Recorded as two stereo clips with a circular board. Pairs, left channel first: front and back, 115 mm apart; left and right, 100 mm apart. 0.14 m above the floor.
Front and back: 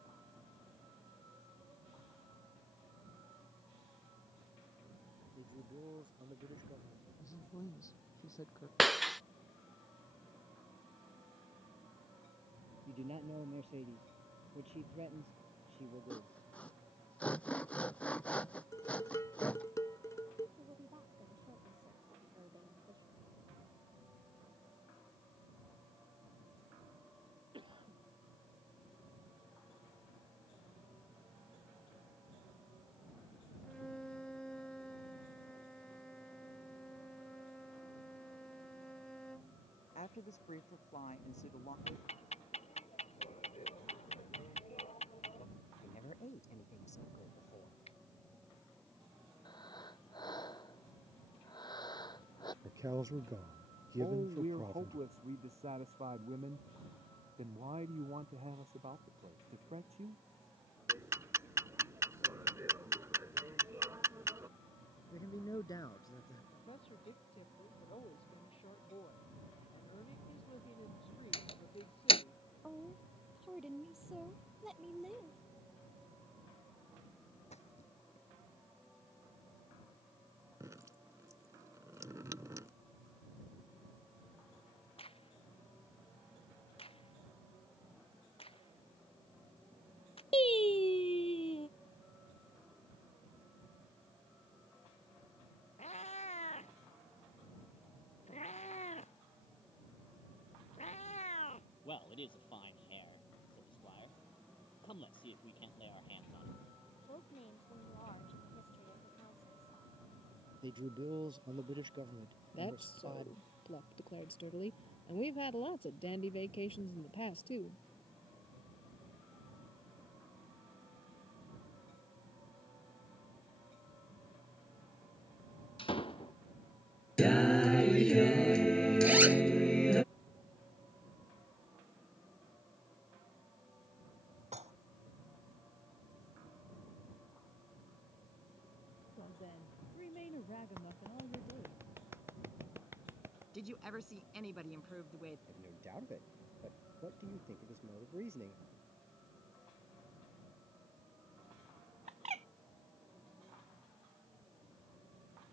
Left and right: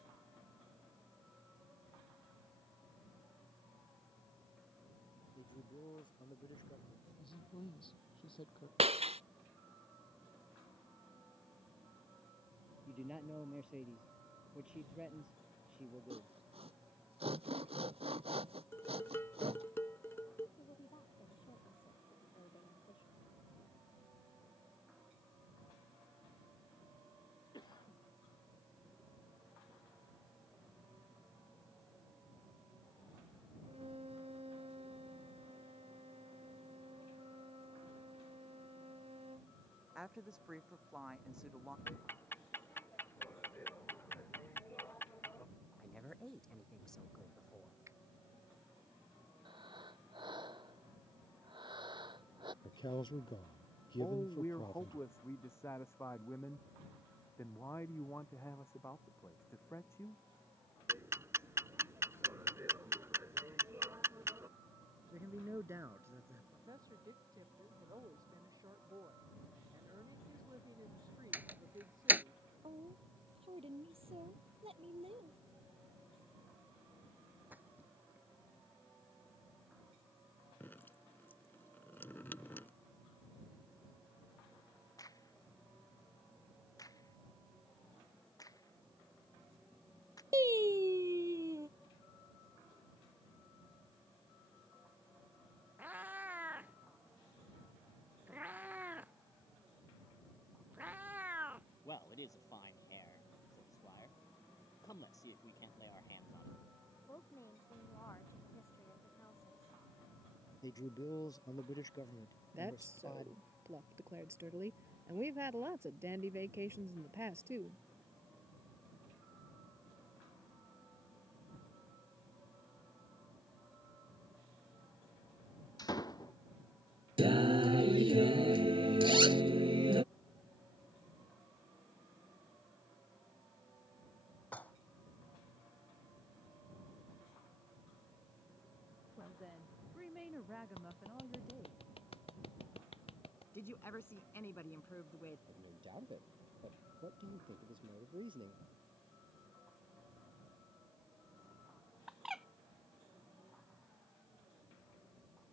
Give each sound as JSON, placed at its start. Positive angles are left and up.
{"t": 5.3, "sound": "a man speaking", "azimuth_deg": 130}
{"t": 7.2, "sound": "a woman speaking", "azimuth_deg": 60}
{"t": 8.8, "sound": "breaking glass", "azimuth_deg": -90}
{"t": 12.9, "sound": "a man speaking", "azimuth_deg": -170}
{"t": 16.1, "sound": "sawing", "azimuth_deg": -80}
{"t": 18.7, "sound": "dishes clattering", "azimuth_deg": 40}
{"t": 20.6, "sound": "a woman speaking", "azimuth_deg": 125}
{"t": 27.5, "sound": "a cough", "azimuth_deg": 135}
{"t": 33.6, "sound": "a violin", "azimuth_deg": -85}
{"t": 40.0, "sound": "a woman speaking", "azimuth_deg": -5}
{"t": 41.9, "sound": "ticking", "azimuth_deg": 20}
{"t": 45.8, "sound": "a woman speaking", "azimuth_deg": 5}
{"t": 47.9, "sound": "a finger snap", "azimuth_deg": -30}
{"t": 49.5, "sound": "breathing", "azimuth_deg": -50}
{"t": 52.6, "sound": "a man speaking", "azimuth_deg": 120}
{"t": 54.0, "sound": "a man speaking", "azimuth_deg": 155}
{"t": 60.9, "sound": "ticking", "azimuth_deg": -130}
{"t": 65.1, "sound": "a man speaking", "azimuth_deg": -40}
{"t": 66.5, "sound": "a woman speaking", "azimuth_deg": -40}
{"t": 71.3, "sound": "a door slam", "azimuth_deg": -20}
{"t": 72.6, "sound": "a woman speaking", "azimuth_deg": -95}
{"t": 77.5, "sound": "a splash", "azimuth_deg": -20}
{"t": 80.6, "sound": "dripping", "azimuth_deg": 140}
{"t": 85.0, "sound": "a crack", "azimuth_deg": 35}
{"t": 90.3, "sound": "singing", "azimuth_deg": -35}
{"t": 95.8, "sound": "a cat meowing", "azimuth_deg": -15}
{"t": 101.8, "sound": "a man speaking", "azimuth_deg": 40}
{"t": 107.1, "sound": "a woman speaking", "azimuth_deg": 30}
{"t": 110.6, "sound": "a man speaking", "azimuth_deg": 135}
{"t": 112.5, "sound": "a woman speaking", "azimuth_deg": -30}
{"t": 125.8, "sound": "a door slam", "azimuth_deg": 40}
{"t": 127.2, "sound": "singing", "azimuth_deg": -85}
{"t": 129.0, "sound": "a zipper", "azimuth_deg": -105}
{"t": 134.5, "sound": "dishes clattering", "azimuth_deg": 165}
{"t": 139.2, "sound": "a woman speaking", "azimuth_deg": -5}
{"t": 140.8, "sound": "a clap", "azimuth_deg": 110}
{"t": 143.5, "sound": "a woman speaking", "azimuth_deg": 95}
{"t": 145.5, "sound": "a man speaking", "azimuth_deg": -115}
{"t": 152.1, "sound": "a bird", "azimuth_deg": -175}